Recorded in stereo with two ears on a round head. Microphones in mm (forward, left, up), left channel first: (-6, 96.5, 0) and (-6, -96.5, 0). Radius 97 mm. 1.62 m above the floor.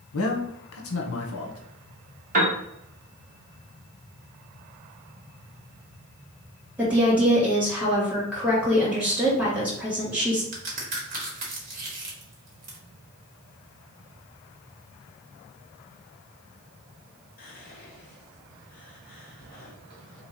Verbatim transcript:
Well, that's not my fault. That the idea is, however, correctly understood by those present, she's...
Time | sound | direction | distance
0.1 | a man speaking | 75° left (ahead or behind) | 0.9 m
2.3 | a piano | 35° right (ahead or behind) | 1.5 m
6.8 | a woman speaking | 5° right (ahead or behind) | 2.5 m
10.5 | a crack | 40° right (ahead or behind) | 1.6 m
17.4 | whispering | 45° left (ahead or behind) | 1.9 m